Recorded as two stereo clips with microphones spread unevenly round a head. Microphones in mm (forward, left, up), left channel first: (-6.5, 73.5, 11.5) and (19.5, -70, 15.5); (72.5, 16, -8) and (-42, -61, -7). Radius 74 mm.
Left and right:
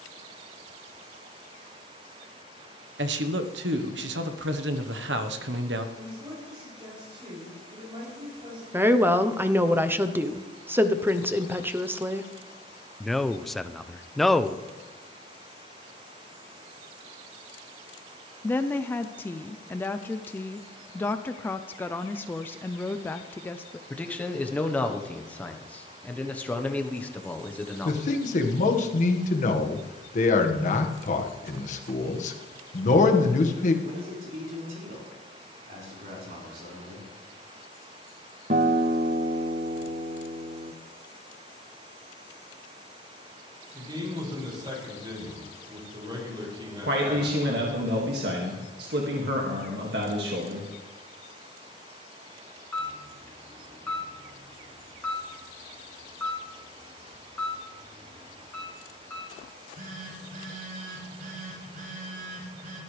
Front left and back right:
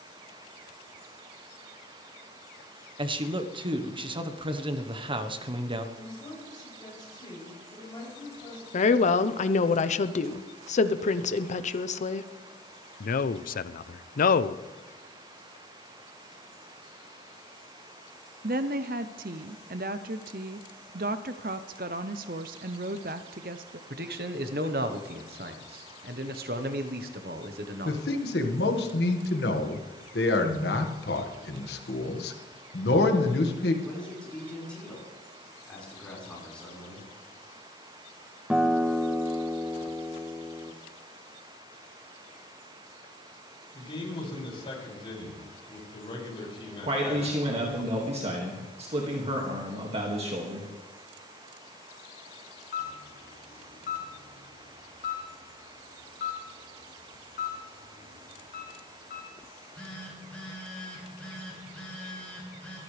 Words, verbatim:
As she looked too, she saw the president of the house coming down. Very well, I know what I shall do, said the prince impetuously. No, said another. No! Then they had tea, and after tea, Doctor Kratz got on his horse and rode back to Guestwick. Prediction is no novelty in science, and in astronomy least of all is it a novelty. The things they most need to know, they are not taught in the schools, nor in the newspaper. When is it to be genteel? Asked the grasshopper suddenly. Dean was in the second inning with the regular team. Quietly she went up and knelt beside him, slipping her arm about his shoulder.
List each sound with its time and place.
3.0 s a man speaking: 90° right, 1.2 m
6.0 s a woman speaking: 25° right, 7 m
8.7 s a woman speaking: 5° right, 0.9 m
13.0 s a man speaking: 10° left, 0.7 m
18.4 s a woman speaking: straight behind, 0.6 m
23.9 s a man speaking: straight behind, 1.2 m
27.9 s a man speaking: 60° left, 1.7 m
33.8 s a man speaking: 50° right, 5.5 m
38.5 s a guitar: 65° right, 0.9 m
43.7 s a man speaking: 20° right, 6.5 m
46.8 s a man speaking: 100° right, 2 m
52.7 s a camera shutter: 20° left, 5.5 m
59.5 s a phone buzzing: 45° right, 5.5 m